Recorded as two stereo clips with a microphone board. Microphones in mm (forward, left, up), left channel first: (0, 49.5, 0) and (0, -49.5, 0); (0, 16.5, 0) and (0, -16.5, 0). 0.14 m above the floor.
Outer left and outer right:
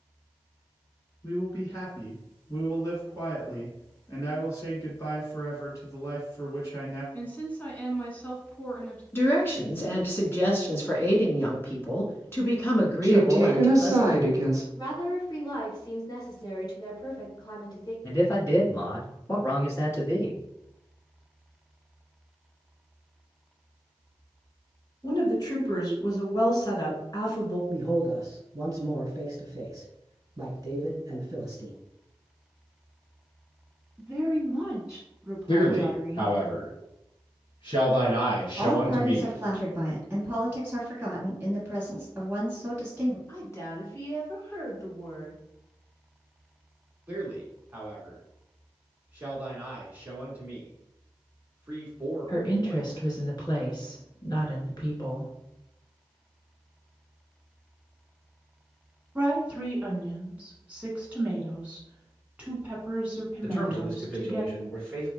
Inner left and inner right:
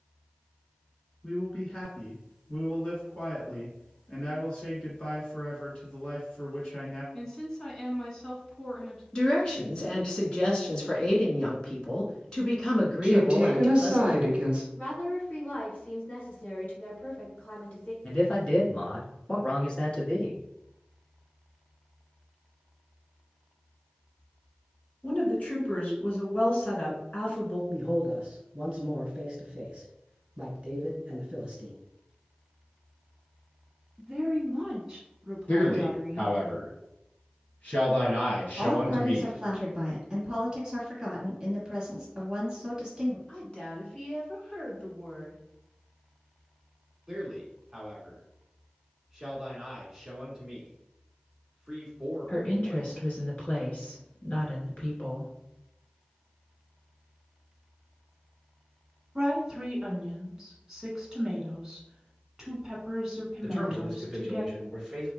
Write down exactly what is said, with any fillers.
We will be happy. We will live quietly, and I will say goodbye forever to the life for which I now. And since I am myself poor and obs- Directions and suggestions for aiding young people to become She had agreeable and taken a pleasant. side against. Rather a free life seems necessary to their perfect acclimatization. And if I did, Maud, what wrong is that to be? One of the troopers was a well set up, affable. Behold us, once more face to face, like David and the Philistine. Very much, replied Clearly, Dotterine. however, shall thine eyes show All unto parties are me. flattered by it, and politics are forgotten in the presence of one so distinguished. I doubt if he ever heard the word. Clearly, however, shall thine eyes show unto me, free for Her good will. interest was in the place, not in the people. Fry three onions, six tomatoes, two peppers or The terms of this pimentos together. capitulation were faithfully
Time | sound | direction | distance
1.2 | a man speaking | 35° left (ahead or behind) | 1.7 m
7.1 | a woman speaking | 15° left (ahead or behind) | 1.0 m
9.1 | a woman speaking | 25° left (ahead or behind) | 1.3 m
13.0 | a woman speaking | 35° right (ahead or behind) | 1.2 m
14.7 | a woman speaking | 40° left (ahead or behind) | 2.0 m
18.0 | a man speaking | 30° left (ahead or behind) | 1.5 m
25.0 | a woman speaking | 40° left (ahead or behind) | 1.5 m
27.7 | a man speaking | 35° right (ahead or behind) | 1.9 m
34.0 | a woman speaking | 10° right (ahead or behind) | 1.1 m
35.5 | a man speaking | 55° left (ahead or behind) | 1.7 m
38.6 | a woman speaking | 15° right (ahead or behind) | 1.7 m
43.3 | a woman speaking | 30° left (ahead or behind) | 1.5 m
47.1 | a man speaking | 20° right (ahead or behind) | 1.3 m
52.3 | a woman speaking | 45° left (ahead or behind) | 2 m
59.1 | a woman speaking | 15° right (ahead or behind) | 1.2 m
63.4 | a man speaking | 10° left (ahead or behind) | 1.4 m